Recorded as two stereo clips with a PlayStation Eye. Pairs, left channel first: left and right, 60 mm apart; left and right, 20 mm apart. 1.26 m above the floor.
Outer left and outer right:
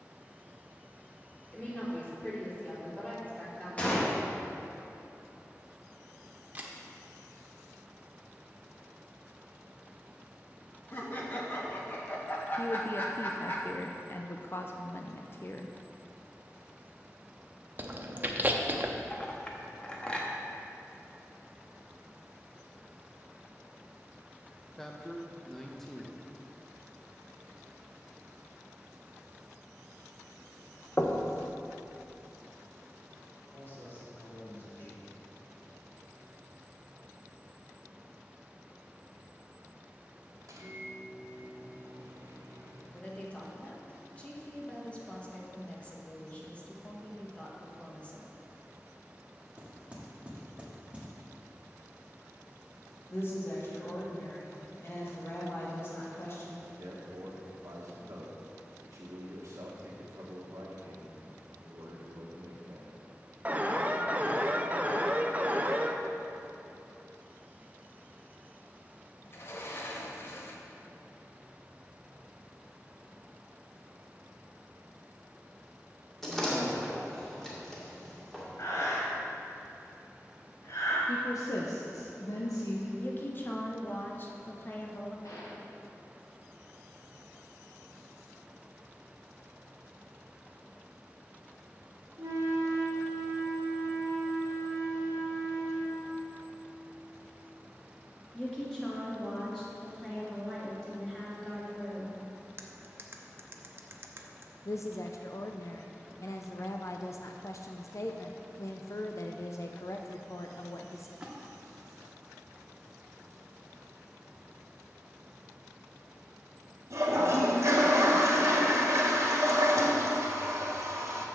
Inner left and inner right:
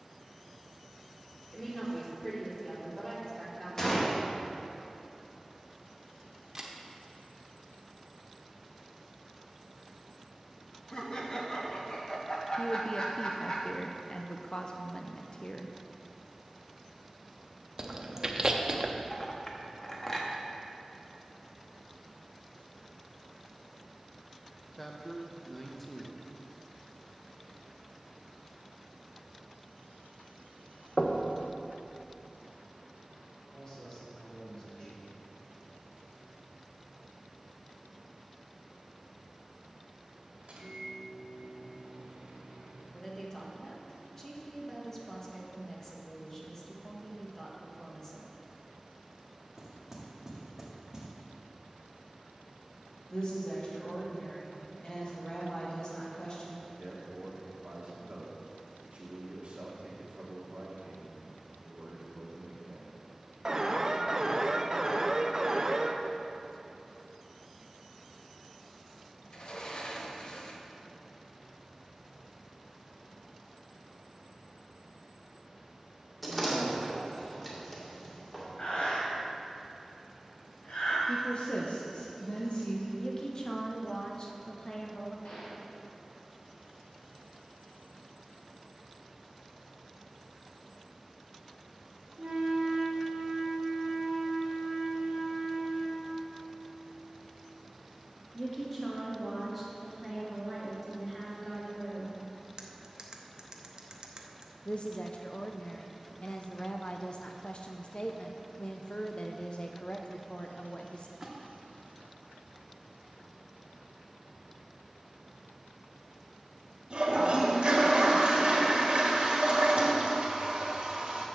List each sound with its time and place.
1.5 s a woman speaking: 25° left (ahead or behind), 3.5 m
3.8 s a gunshot: 20° left (ahead or behind), 1.8 m
6.5 s a camera shutter: 25° right (ahead or behind), 1.1 m
10.9 s laughter: 35° left (ahead or behind), 1.7 m
12.6 s a woman speaking: 40° left (ahead or behind), 0.5 m
17.8 s chewing: 35° right (ahead or behind), 0.7 m
19.1 s a clink: 20° left (ahead or behind), 1.1 m
24.8 s a man speaking: 5° left (ahead or behind), 0.8 m
31.0 s knocking: 35° left (ahead or behind), 0.9 m
33.5 s a man speaking: 40° left (ahead or behind), 3 m
40.4 s a microwave: 75° right (ahead or behind), 1.9 m
42.9 s a woman speaking: 20° left (ahead or behind), 1.4 m
49.6 s knocking: 20° right (ahead or behind), 1.7 m
53.1 s a woman speaking: 45° left (ahead or behind), 2.5 m
56.6 s a man speaking: 65° right (ahead or behind), 1.4 m
63.5 s an alarm: 25° right (ahead or behind), 0.6 m
69.2 s a sliding door: 40° left (ahead or behind), 1.0 m
76.2 s a door slam: 10° left (ahead or behind), 2 m
78.6 s breathing: 50° left (ahead or behind), 2.5 m
81.1 s a woman speaking: 70° left (ahead or behind), 0.9 m
83.0 s a woman speaking: 40° left (ahead or behind), 1.2 m
85.2 s a gunshot: 75° left (ahead or behind), 3.5 m
92.2 s a flute: 75° right (ahead or behind), 1.8 m
98.3 s a woman speaking: 10° left (ahead or behind), 3 m
102.6 s cutlery clinking: 40° right (ahead or behind), 0.8 m
104.7 s a woman speaking: 55° left (ahead or behind), 0.5 m
111.2 s a splash: 15° right (ahead or behind), 1.4 m
116.9 s a toilet flushing: 55° right (ahead or behind), 1.6 m